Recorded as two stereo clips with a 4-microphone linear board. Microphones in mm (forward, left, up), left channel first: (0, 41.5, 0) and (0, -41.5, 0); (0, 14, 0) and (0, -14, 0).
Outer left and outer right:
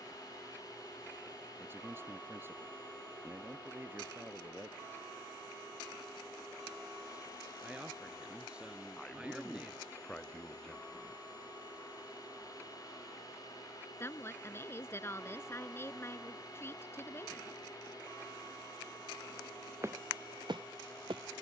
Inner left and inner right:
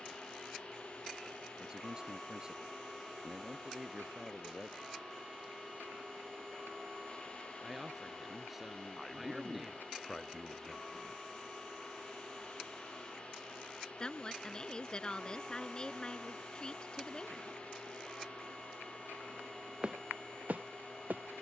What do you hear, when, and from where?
1.6 s a man speaking: 25° right (ahead or behind)
7.6 s a man speaking: 15° right (ahead or behind)
9.0 s a man speaking: 10° left (ahead or behind)
14.0 s a woman speaking: 30° left (ahead or behind)
19.8 s footsteps: 35° right (ahead or behind); by 21.4 s 85° right